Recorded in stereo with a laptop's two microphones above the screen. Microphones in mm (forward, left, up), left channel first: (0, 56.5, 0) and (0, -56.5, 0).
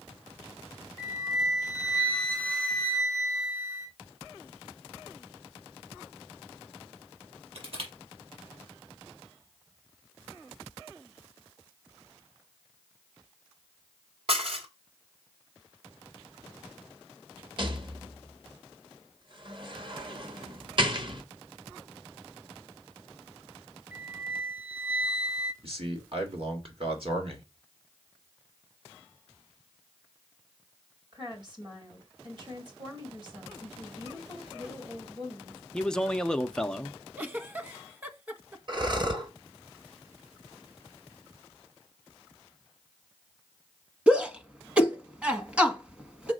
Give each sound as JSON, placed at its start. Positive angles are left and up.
{"t": 1.0, "sound": "a flute", "side_deg": -30, "distance_m": 2.5}
{"t": 7.5, "sound": "crushing", "side_deg": -55, "distance_m": 5.0}
{"t": 14.3, "sound": "dishes clattering", "side_deg": -60, "distance_m": 1.7}
{"t": 17.6, "sound": "a rattle", "side_deg": -45, "distance_m": 1.3}
{"t": 23.9, "sound": "a flute", "side_deg": -20, "distance_m": 1.0}
{"t": 25.6, "sound": "a man speaking", "side_deg": -55, "distance_m": 2.0}
{"t": 31.1, "sound": "a woman speaking", "side_deg": -45, "distance_m": 2.5}
{"t": 35.7, "sound": "a man speaking", "side_deg": 5, "distance_m": 0.5}
{"t": 37.1, "sound": "a giggle", "side_deg": -15, "distance_m": 1.1}
{"t": 38.7, "sound": "breathing", "side_deg": -45, "distance_m": 1.5}
{"t": 44.1, "sound": "a shout", "side_deg": -10, "distance_m": 1.2}